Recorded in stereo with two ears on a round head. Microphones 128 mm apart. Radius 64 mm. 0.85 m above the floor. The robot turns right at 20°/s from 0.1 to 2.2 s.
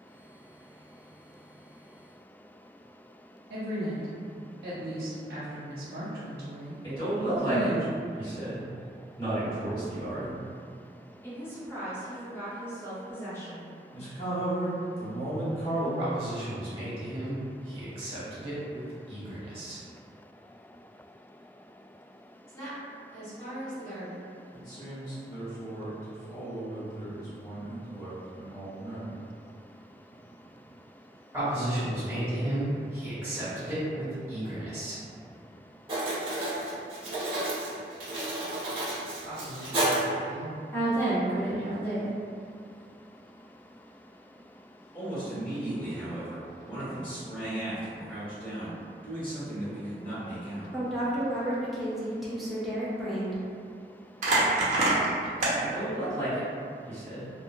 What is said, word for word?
Every night, at least after Miss March went away. It don't look like it, he said, nodding towards the yard. In his surprise, he forgot his self-possession. Miss Conover, the moment Carl's proposition was made to him, he accepted it with eagerness. It's not as far as the garden. It seems, therefore, to follow that there is one intellect in all men. Proposition was made to him, he accepted it with eagerness. How then could it have lived? Almost immediately, however, one of them sprang aft and crouched down, doing something that we could not make out. From Doctor Robert Mackenzie to Sir Derek Brand. It don't look like it, he said,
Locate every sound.
3.5 s a woman speaking: 70° right (ahead or behind), 0.7 m
6.8 s a man speaking: 30° left (ahead or behind), 1.7 m
11.2 s a woman speaking: 15° left (ahead or behind), 0.9 m
13.9 s a man speaking: 45° left (ahead or behind), 0.9 m
16.0 s a man speaking: 40° right (ahead or behind), 0.9 m
22.5 s a woman speaking: 20° left (ahead or behind), 1.7 m
24.5 s a man speaking: 25° left (ahead or behind), 1.1 m
31.3 s a man speaking: 15° right (ahead or behind), 1.4 m
35.9 s writing: 35° right (ahead or behind), 1.0 m
39.2 s a man speaking: 20° right (ahead or behind), 1.0 m
40.7 s a woman speaking: 15° left (ahead or behind), 1.1 m
44.9 s a man speaking: 25° left (ahead or behind), 1.3 m
50.7 s a woman speaking: centre (ahead or behind), 0.6 m
54.2 s crumpling: 50° right (ahead or behind), 0.6 m
55.6 s a man speaking: 25° left (ahead or behind), 1.8 m